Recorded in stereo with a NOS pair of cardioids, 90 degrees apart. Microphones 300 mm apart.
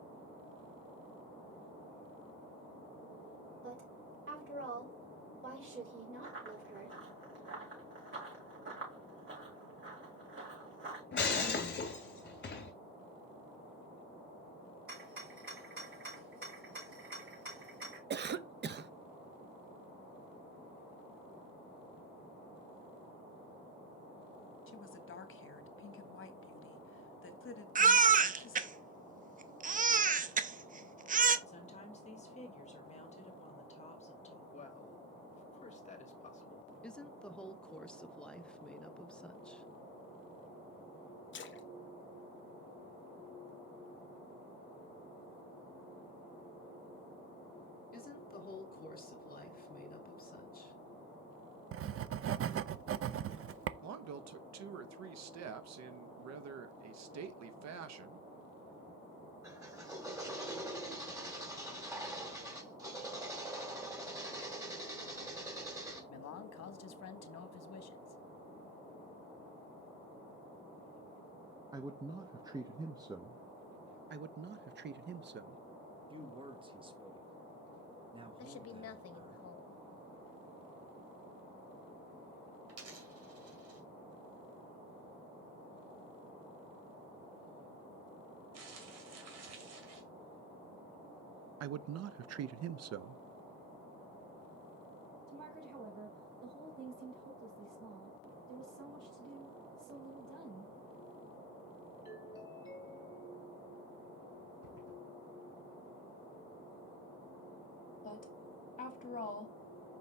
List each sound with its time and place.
3.6 s a woman speaking: 40° right, 4 m
6.2 s running footsteps: 40° right, 3.5 m
11.1 s breaking glass: 40° left, 2 m
14.9 s a rattle: 45° right, 4.5 m
18.1 s a cough: 35° right, 0.7 m
24.7 s a woman speaking: 45° left, 1.3 m
27.8 s a baby crying: 25° right, 0.6 m
31.5 s a woman speaking: 25° left, 1.6 m
34.5 s a man speaking: 25° left, 1.9 m
36.8 s a woman speaking: 5° left, 0.6 m
41.3 s a splash: 40° left, 0.9 m
47.9 s a woman speaking: 30° left, 2.5 m
51.7 s writing: 50° right, 0.5 m
53.8 s a man speaking: 65° right, 0.8 m
59.4 s a drill: 10° right, 2.5 m
66.1 s a man speaking: 60° left, 1.0 m
71.7 s a man speaking: 15° right, 0.5 m
74.1 s a man speaking: 40° right, 0.7 m
76.1 s a man speaking: 15° right, 1.5 m
78.4 s a woman speaking: 55° left, 0.9 m
82.7 s a dropped coin: 55° right, 2.5 m
88.5 s crumpling: 60° right, 2 m
91.6 s a man speaking: 60° right, 0.5 m
95.3 s a woman speaking: 55° right, 3.5 m
102.0 s a doorbell: 10° right, 2 m
104.6 s running footsteps: 60° right, 3.5 m
108.0 s a woman speaking: 25° left, 2 m